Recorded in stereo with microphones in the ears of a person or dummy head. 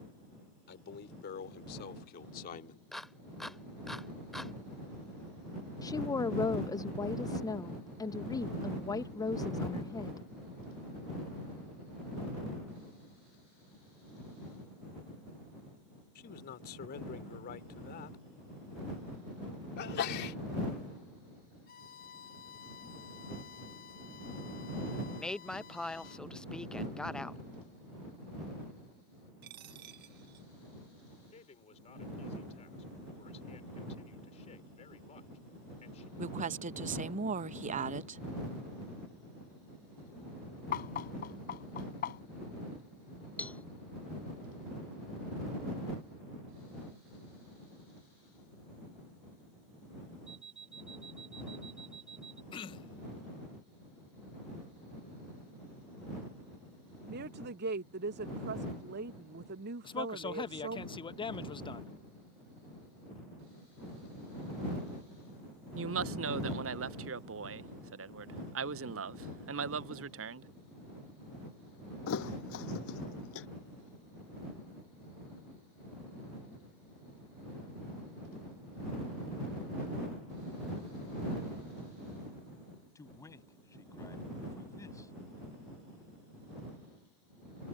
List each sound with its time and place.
0.7 s a man speaking: 60° left (ahead or behind); by 2.8 s 45° left (ahead or behind)
2.9 s a clap: 5° left (ahead or behind)
5.8 s a woman speaking: 15° left (ahead or behind)
16.1 s a man speaking: 50° left (ahead or behind)
19.8 s a sneeze: 60° left (ahead or behind)
21.7 s a violin: 50° left (ahead or behind)
25.2 s a woman speaking: centre (ahead or behind)
29.4 s a dropped coin: 60° right (ahead or behind)
31.3 s a man speaking: 40° left (ahead or behind)
36.2 s a woman speaking: 40° right (ahead or behind)
40.7 s knocking: 50° left (ahead or behind)
43.4 s a cowbell: 5° left (ahead or behind)
50.3 s an alarm clock: 5° right (ahead or behind)
52.5 s throat clearing: 30° left (ahead or behind)
57.1 s a woman speaking: 50° right (ahead or behind)
59.8 s a man speaking: 25° left (ahead or behind)
65.8 s a woman speaking: 65° right (ahead or behind)
72.1 s a thud: 75° left (ahead or behind)
83.0 s a man speaking: 15° left (ahead or behind)